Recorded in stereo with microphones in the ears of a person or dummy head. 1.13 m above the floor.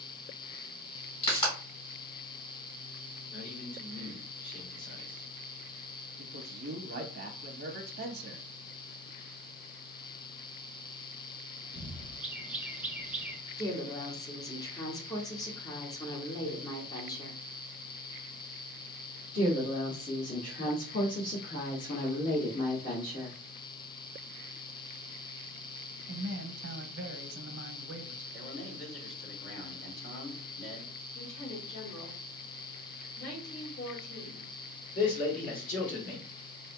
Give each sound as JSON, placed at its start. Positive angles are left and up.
{"t": 1.2, "sound": "a pop", "side_deg": 25, "distance_m": 2.5}
{"t": 3.3, "sound": "a man speaking", "side_deg": 45, "distance_m": 2.5}
{"t": 6.2, "sound": "a man speaking", "side_deg": -50, "distance_m": 0.6}
{"t": 11.7, "sound": "a bird", "side_deg": -10, "distance_m": 0.5}
{"t": 13.6, "sound": "a woman speaking", "side_deg": 15, "distance_m": 1.0}
{"t": 19.3, "sound": "a woman speaking", "side_deg": 40, "distance_m": 1.5}
{"t": 26.1, "sound": "a man speaking", "side_deg": -70, "distance_m": 0.8}
{"t": 28.3, "sound": "a man speaking", "side_deg": 45, "distance_m": 2.5}
{"t": 31.1, "sound": "a woman speaking", "side_deg": 45, "distance_m": 2.0}
{"t": 35.0, "sound": "a man speaking", "side_deg": 45, "distance_m": 2.5}